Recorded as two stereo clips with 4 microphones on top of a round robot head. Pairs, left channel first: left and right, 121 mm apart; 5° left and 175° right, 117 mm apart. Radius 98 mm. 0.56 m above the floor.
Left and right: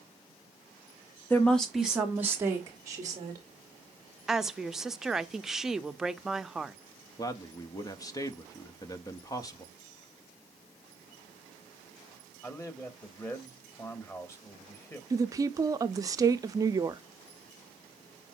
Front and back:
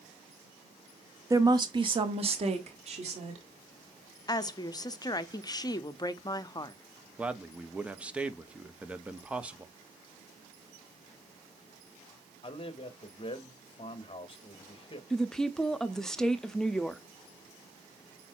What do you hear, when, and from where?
1.3 s a woman speaking: 150° left, 1.3 m; by 3.5 s 150° right, 3 m
4.3 s a woman speaking: 5° right, 0.8 m
7.2 s a man speaking: 115° left, 1.0 m
12.4 s a man speaking: 30° left, 1.7 m
15.1 s a woman speaking: 75° right, 0.7 m